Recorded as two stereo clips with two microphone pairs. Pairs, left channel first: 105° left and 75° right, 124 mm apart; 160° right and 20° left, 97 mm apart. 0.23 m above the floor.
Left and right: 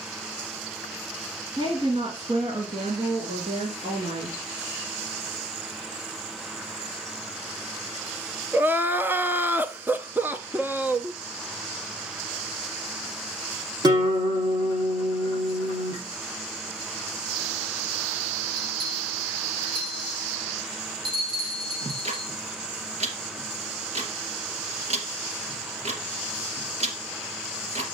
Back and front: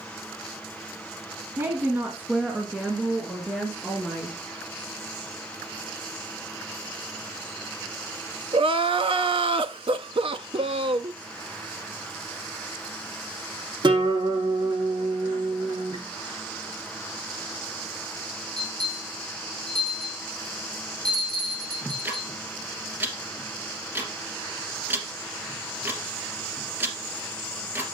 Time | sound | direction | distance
1.6 | a woman speaking | 40° right | 1.9 m
8.5 | crying | straight ahead | 0.6 m
13.8 | a guitar | 15° right | 6 m
18.6 | a bell | 20° right | 5.5 m
21.8 | ticking | 45° right | 2.5 m